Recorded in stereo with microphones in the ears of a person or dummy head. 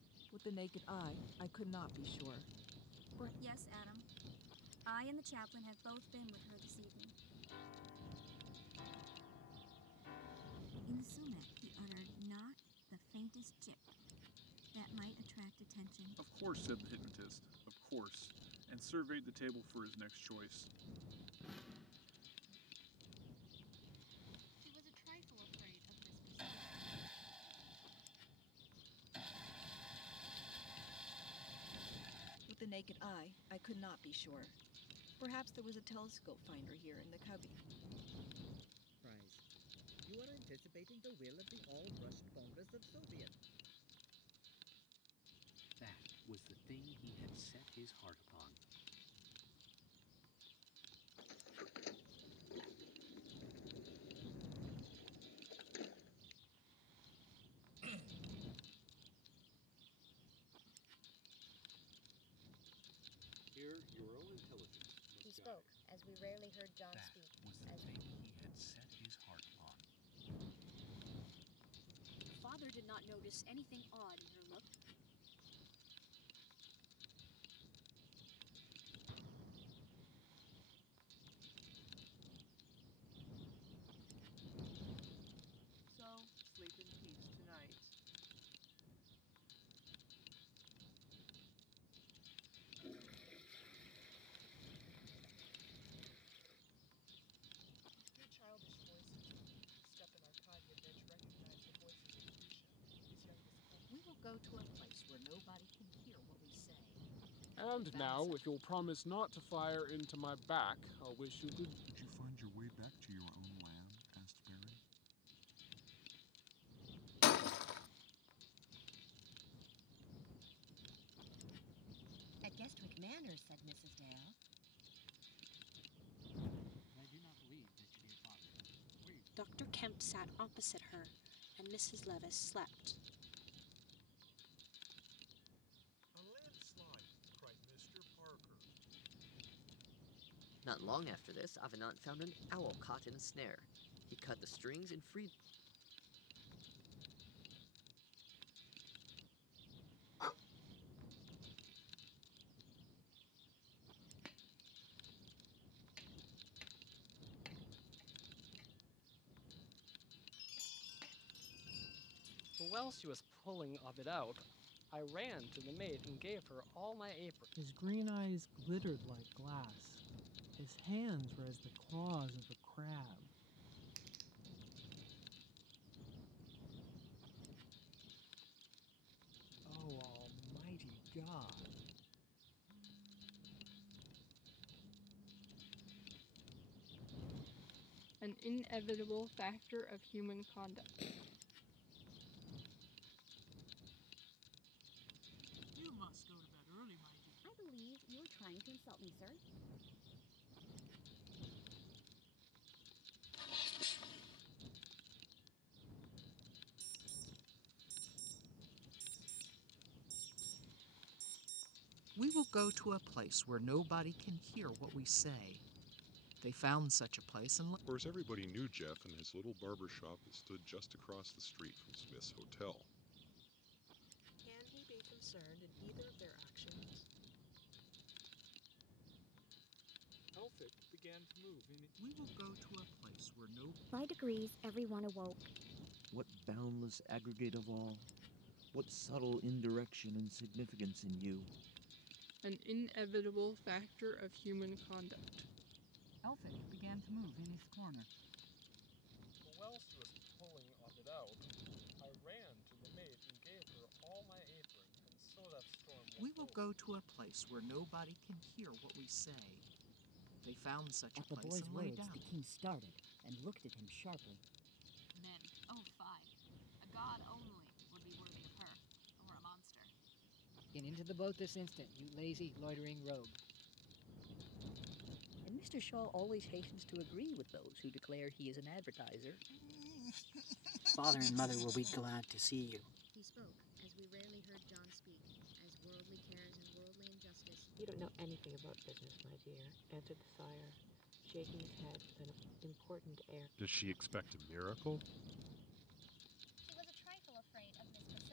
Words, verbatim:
With the naked eye, I could not be sure. Yes, Adam. I and the chaplain have both been with her this evening. In the sumac, he uttered not the faintest chip. That might attract attention. Of course, said the hypnotist. Of course. And surveyed the table for his next choice. He was a trifle afraid of this procedure. With the naked eye, I could not be sure. Perhaps there was a telescope finder here in the cubby. Price, you are anticipating the will of the All-Russian Congress of Soviets. That was the thing he had set his heart upon. Here, your own intelligence must He spoke, guide. As we rarely heard John that speak. That was the as thing he had set his heart upon. Father did not notice anything odd in her look. So, sleep in peace tonight. Two childish voices step in Arcadia Bitch recognize the voices of Grisha, his youngest cousin. We will go to a place where nobody can hear what we say. And now, if you'll promise not to fire into my back, I'll wish you good. Did you find your way back to your own land? Asked Barry. At Guestwick Manor, said Missus Dale. I do not believe this to be a father. Wait. Doctor Kemp sat opposite her, and Missus Levis slept. A landslide, cried Mister Parker. Not long after this, Avenant found an owl caught in a snare. He cut the strings and freed... While she was pulling of it out, I ran to the maid and gave her all my apron. His green eyes glittered like glass. His hands were as the claws of a crab. Oh, almighty God. An inevitable factor of human conduct. You must go to bed early, my dear. I believe you are trying to insult me, sir. We will go to a place where nobody can hear what we say. They found such a place and... Of course, everybody knew Jeff and his little barber shop that stood just across the street from Smith's Hotel. Can he be concerned in either of their actions? Elphick began to move in it. We will go to a place where no... By degrees, everyone awoke. What boundless aggregate of all? What subtle indirection and significance in you? An inevitable factor of human conduct. Elphick began to move in his corner. While she was pulling of it out, I ran to the maid and gave her all my apron, and so that storm... We will go to a place where nobody can hear what we say. They found such a place and lay down. At the boy's words, the king started and looked at him sharply. Men, oh fie. A god only would be worthy of her, or a monster. Get into the boat this instant, you lazy, loitering rogue. And Mister Shaw always hastens to agree with those who declare he is an advertiser. Father and Mother will be glad to see you. He spoke, as we rarely heard John speak, as worldly cares and worldly injustice. You don't know anything about business, my dear, answered the sire, shaking his head with an important air. Does she expect a miracle? She was a trifle afraid of Miss Priscilla.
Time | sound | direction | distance
0.3 | a woman speaking | 20° left (ahead or behind) | ?
3.4 | a woman speaking | 65° right (ahead or behind) | ?
7.5 | a piano | 45° left (ahead or behind) | ?
10.9 | a woman speaking | 75° right (ahead or behind) | ?
16.2 | a man speaking | 75° right (ahead or behind) | ?
21.4 | an explosion | centre (ahead or behind) | ?
24.6 | a woman speaking | 50° right (ahead or behind) | ?
26.4 | sawing | 5° right (ahead or behind) | ?
32.5 | a woman speaking | 40° left (ahead or behind) | ?
39.0 | a man speaking | 60° right (ahead or behind) | ?
45.8 | a man speaking | 55° left (ahead or behind) | ?
51.2 | a sliding door | 70° left (ahead or behind) | ?
57.8 | throat clearing | 45° right (ahead or behind) | ?
63.5 | a man speaking | 45° right (ahead or behind) | ?
65.2 | a woman speaking | 15° left (ahead or behind) | ?
66.9 | a man speaking | 65° left (ahead or behind) | ?
72.3 | a woman speaking | 80° left | ?
79.1 | an explosion | 55° right (ahead or behind) | ?
85.9 | a woman speaking | 15° right (ahead or behind) | ?
92.8 | a toilet flushing | 5° left (ahead or behind) | ?
98.1 | a woman speaking | 35° left (ahead or behind) | ?
103.9 | a woman speaking | 30° left (ahead or behind) | ?
107.6 | a man speaking | 25° left (ahead or behind) | ?
111.9 | a man speaking | 85° right | ?
117.2 | breaking glass | 60° left (ahead or behind) | ?
122.4 | a woman speaking | 60° right (ahead or behind) | ?
126.9 | a man speaking | 20° left (ahead or behind) | ?
129.4 | a woman speaking | 60° left (ahead or behind) | ?
136.1 | a man speaking | 90° right | ?
140.6 | a man speaking | 70° left (ahead or behind) | ?
150.2 | breathing | 15° left (ahead or behind) | ?
154.2 | chopping | 5° right (ahead or behind) | ?
160.3 | a chime | 70° left (ahead or behind) | ?
162.6 | a man speaking | centre (ahead or behind) | ?
167.6 | a woman speaking | 30° right (ahead or behind) | ?
174.0 | crushing | 50° right (ahead or behind) | ?
179.7 | a man speaking | 35° left (ahead or behind) | ?
182.7 | a phone buzzing | 70° right (ahead or behind) | ?
188.2 | a woman speaking | 10° left (ahead or behind) | ?
191.0 | an explosion | 35° left (ahead or behind) | ?
195.8 | a woman speaking | 75° right (ahead or behind) | ?
197.4 | a woman speaking | 15° left (ahead or behind) | ?
203.3 | a sneeze | 25° left (ahead or behind) | ?
206.8 | an alarm | 90° right | ?
212.2 | a woman speaking | 75° right (ahead or behind) | ?
217.9 | a man speaking | 5° left (ahead or behind) | ?
224.4 | a woman speaking | 75° left (ahead or behind) | ?
230.3 | a man speaking | 55° left (ahead or behind) | ?
232.0 | a woman speaking | 70° right (ahead or behind) | ?
233.9 | a woman speaking | 10° right (ahead or behind) | ?
236.1 | a man speaking | 55° right (ahead or behind) | ?
242.4 | a woman speaking | 55° right (ahead or behind) | ?
246.2 | a man speaking | 80° right | ?
249.4 | a man speaking | 15° left (ahead or behind) | ?
256.2 | a woman speaking | 85° right | ?
261.2 | a man speaking | 40° right (ahead or behind) | ?
265.1 | a woman speaking | 85° right | ?
270.7 | a man speaking | 35° left (ahead or behind) | ?
275.4 | a man speaking | 40° left (ahead or behind) | ?
279.5 | laughter | 70° left (ahead or behind) | ?
281.0 | a man speaking | 15° left (ahead or behind) | ?
283.1 | a woman speaking | 65° right (ahead or behind) | ?
287.8 | a woman speaking | 10° right (ahead or behind) | ?
293.6 | a man speaking | 10° right (ahead or behind) | ?
296.6 | a woman speaking | 35° left (ahead or behind) | ?